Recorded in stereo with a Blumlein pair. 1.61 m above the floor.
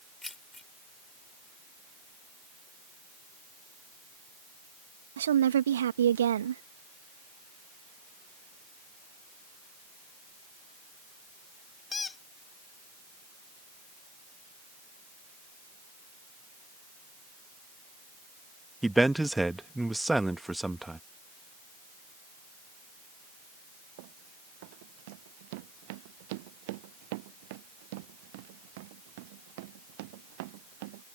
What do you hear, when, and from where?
0.2 s keys jangling: 10° left
5.2 s a woman speaking: 65° right
11.9 s a squeak: 15° left
18.8 s a man speaking: 5° right
24.0 s running footsteps: 50° right